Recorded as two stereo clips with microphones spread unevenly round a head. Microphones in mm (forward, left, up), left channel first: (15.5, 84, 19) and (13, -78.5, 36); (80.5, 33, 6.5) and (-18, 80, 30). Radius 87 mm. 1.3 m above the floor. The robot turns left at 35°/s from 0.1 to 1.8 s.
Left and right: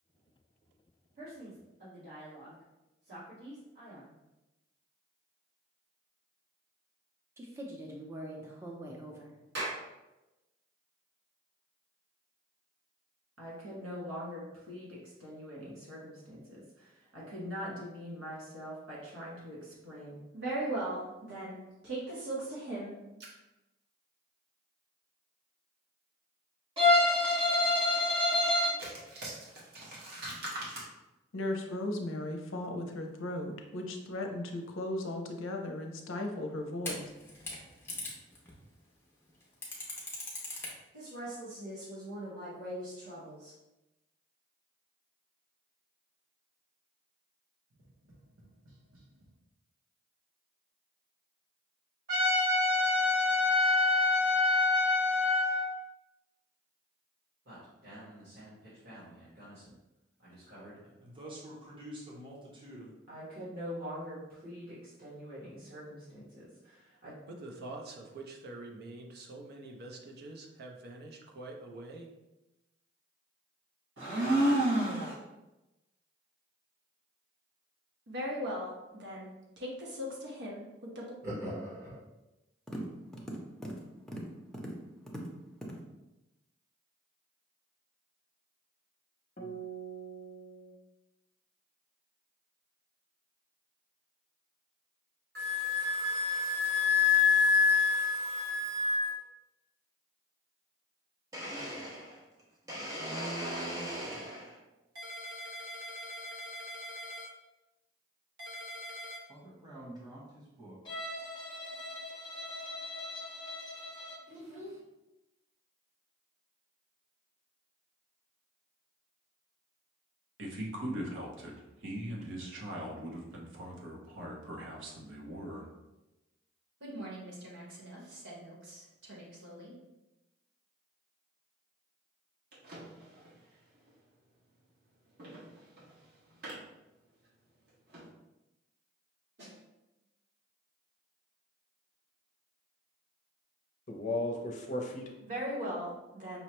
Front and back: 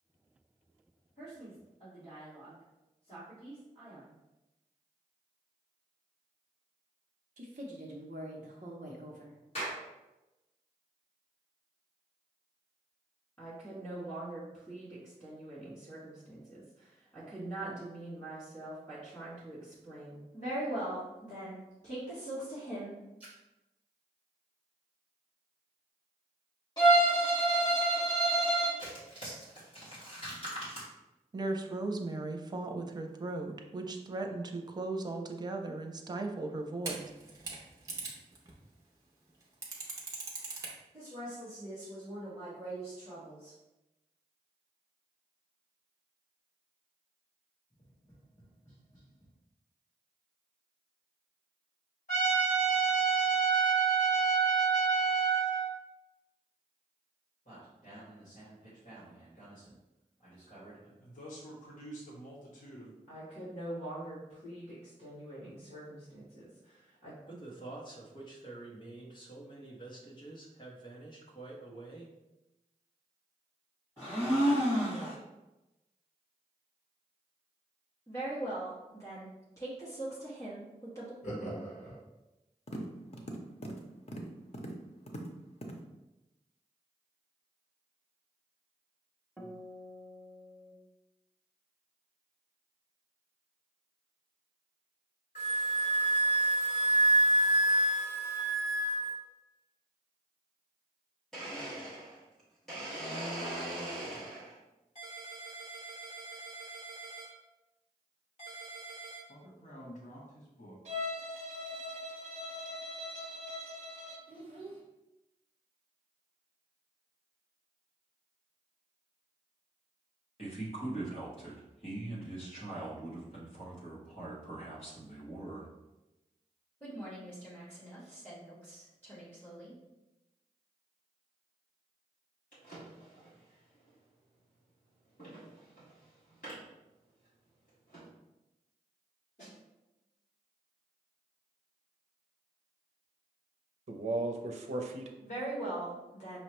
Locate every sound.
1.2 s a man speaking: 55° right, 1.6 m; by 4.2 s 75° right, 1.6 m
7.4 s a woman speaking: 165° right, 0.6 m
9.6 s a clap: 75° right, 1.6 m
13.4 s a woman speaking: 100° right, 1.8 m
20.3 s a woman speaking: 65° right, 1.0 m
23.2 s a splash: 125° right, 0.7 m
26.8 s a violin: 80° right, 1.2 m
28.8 s tearing paper: 65° right, 1.2 m
31.3 s a woman speaking: 100° left, 0.5 m
36.9 s a camera shutter: 170° left, 0.6 m
40.9 s a woman speaking: 115° right, 1.3 m
47.7 s tapping: 105° right, 0.8 m
52.1 s a trumpet: 65° right, 1.9 m
57.5 s a man speaking: 60° right, 1.7 m
61.0 s a man speaking: 30° right, 0.7 m
63.1 s a woman speaking: 60° right, 1.6 m
67.3 s a man speaking: 70° right, 0.7 m
74.0 s a blender: 95° right, 1.9 m
78.1 s a woman speaking: 85° right, 1.1 m
81.2 s laughter: 50° right, 1.2 m
82.7 s tapping: straight ahead, 0.6 m
89.4 s a guitar: 75° left, 0.8 m
95.3 s a flute: 60° right, 1.4 m
101.3 s a blender: 135° right, 0.7 m
105.0 s a ringtone: 85° right, 0.9 m
109.3 s a man speaking: 25° right, 1.1 m
110.8 s a violin: 145° left, 0.8 m
114.3 s a child speaking: 145° right, 0.9 m
120.4 s a man speaking: 80° right, 0.9 m
126.8 s a woman speaking: 100° right, 1.4 m
132.5 s a drawer: 70° right, 1.3 m
139.4 s a snare drum: 80° right, 1.7 m
143.9 s a man speaking: 140° left, 0.6 m
145.2 s a woman speaking: 45° right, 1.1 m